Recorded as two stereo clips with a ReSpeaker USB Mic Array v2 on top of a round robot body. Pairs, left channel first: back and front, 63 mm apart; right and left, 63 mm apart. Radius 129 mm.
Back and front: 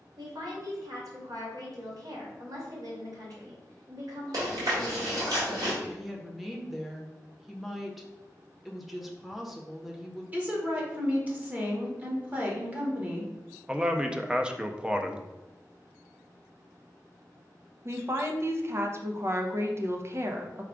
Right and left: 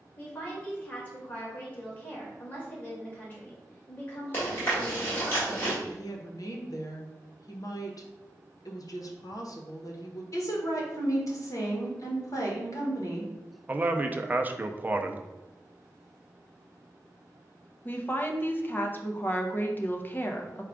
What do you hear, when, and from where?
0.2 s a woman speaking: 25° right, 2 m
4.3 s chewing: 30° right, 1.8 m
5.8 s a woman speaking: 85° right, 1.1 m
10.3 s a woman speaking: 60° right, 1.5 m
13.7 s a man speaking: 60° left, 0.6 m
17.9 s a woman speaking: 35° right, 0.8 m